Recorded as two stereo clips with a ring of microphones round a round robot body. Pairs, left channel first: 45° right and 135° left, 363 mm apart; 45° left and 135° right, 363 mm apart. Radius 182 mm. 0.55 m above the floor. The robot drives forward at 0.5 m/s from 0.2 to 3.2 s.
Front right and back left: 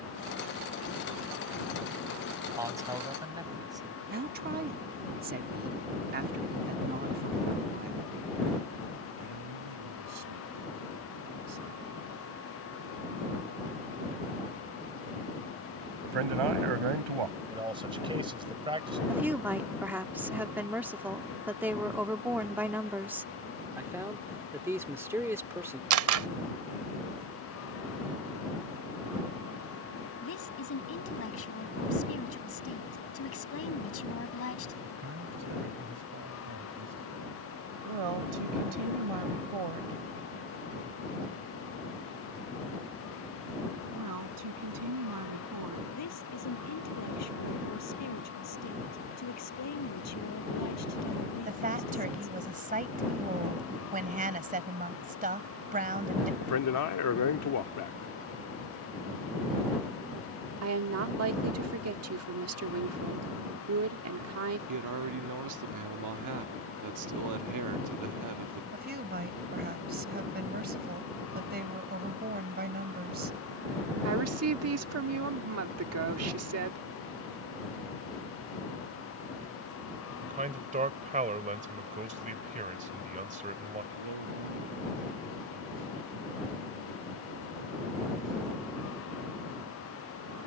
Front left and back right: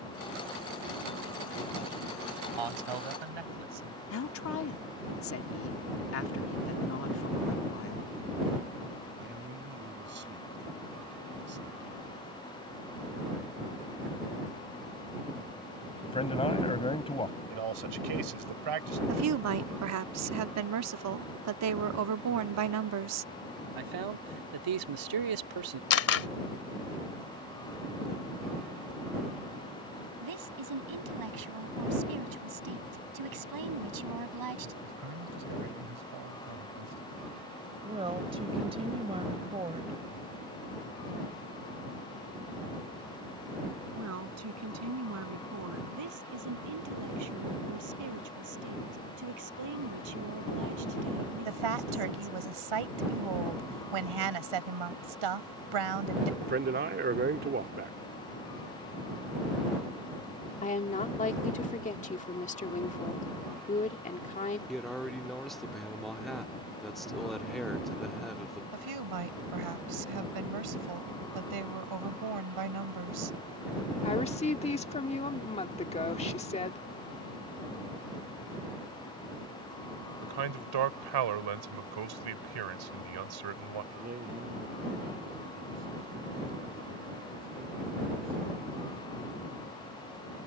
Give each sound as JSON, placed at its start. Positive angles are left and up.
{"t": 2.6, "sound": "a man speaking", "azimuth_deg": -145}
{"t": 4.1, "sound": "a woman speaking", "azimuth_deg": 80}
{"t": 9.2, "sound": "a man speaking", "azimuth_deg": 165}
{"t": 16.0, "sound": "a man speaking", "azimuth_deg": 120}
{"t": 17.5, "sound": "a man speaking", "azimuth_deg": -150}
{"t": 19.1, "sound": "a woman speaking", "azimuth_deg": -140}
{"t": 23.8, "sound": "a man speaking", "azimuth_deg": -140}
{"t": 25.9, "sound": "a camera shutter", "azimuth_deg": 95}
{"t": 30.2, "sound": "a woman speaking", "azimuth_deg": -100}
{"t": 34.8, "sound": "a man speaking", "azimuth_deg": -165}
{"t": 37.9, "sound": "a woman speaking", "azimuth_deg": 150}
{"t": 43.9, "sound": "a woman speaking", "azimuth_deg": 175}
{"t": 45.9, "sound": "a woman speaking", "azimuth_deg": -95}
{"t": 51.5, "sound": "a woman speaking", "azimuth_deg": -155}
{"t": 56.4, "sound": "a man speaking", "azimuth_deg": -75}
{"t": 60.6, "sound": "a woman speaking", "azimuth_deg": 105}
{"t": 64.7, "sound": "a man speaking", "azimuth_deg": 135}
{"t": 68.7, "sound": "a woman speaking", "azimuth_deg": -160}
{"t": 74.0, "sound": "a woman speaking", "azimuth_deg": 110}
{"t": 80.2, "sound": "a man speaking", "azimuth_deg": -155}
{"t": 83.9, "sound": "a man speaking", "azimuth_deg": 155}